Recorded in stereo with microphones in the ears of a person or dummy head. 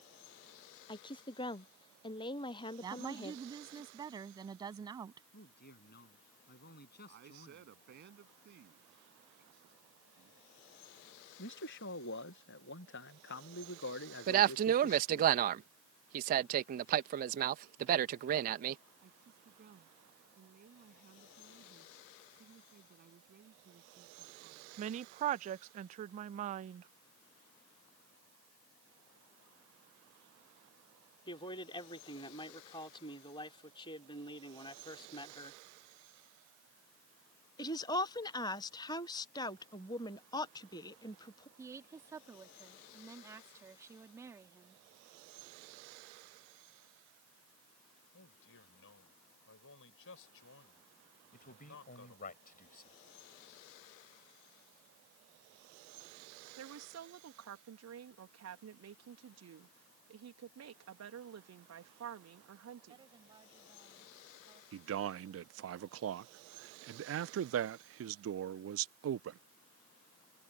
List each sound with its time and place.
0.9 s a woman speaking: 25° left (ahead or behind)
2.8 s a woman speaking: 15° right (ahead or behind)
5.3 s a man speaking: 50° left (ahead or behind)
7.1 s a man speaking: 50° right (ahead or behind)
11.4 s a man speaking: 60° left (ahead or behind)
14.3 s a man speaking: 50° right (ahead or behind)
19.0 s a woman speaking: 40° right (ahead or behind)
24.8 s a woman speaking: 30° right (ahead or behind)
31.3 s a man speaking: 20° left (ahead or behind)
37.6 s a woman speaking: 20° left (ahead or behind)
41.6 s a woman speaking: 10° right (ahead or behind)
48.1 s a man speaking: 70° left (ahead or behind)
51.3 s a man speaking: 45° left (ahead or behind)
56.6 s a woman speaking: 75° right (ahead or behind)
62.9 s a woman speaking: 20° right (ahead or behind)
64.7 s a man speaking: 60° right (ahead or behind)